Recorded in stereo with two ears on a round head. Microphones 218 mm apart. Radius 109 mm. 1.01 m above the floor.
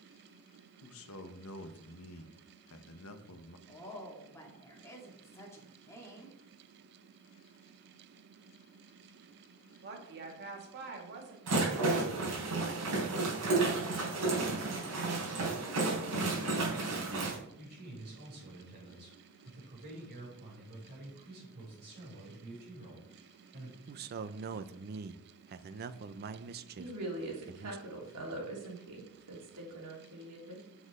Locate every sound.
0.8 s a man speaking: 70° left (ahead or behind), 0.9 m
3.7 s a woman speaking: 10° left (ahead or behind), 2.5 m
9.8 s a woman speaking: 50° right (ahead or behind), 2.5 m
11.5 s a rattle: 75° right (ahead or behind), 4 m
17.6 s a man speaking: 45° right (ahead or behind), 5.5 m
23.9 s a man speaking: 45° right (ahead or behind), 0.6 m
26.8 s a woman speaking: 75° right (ahead or behind), 3 m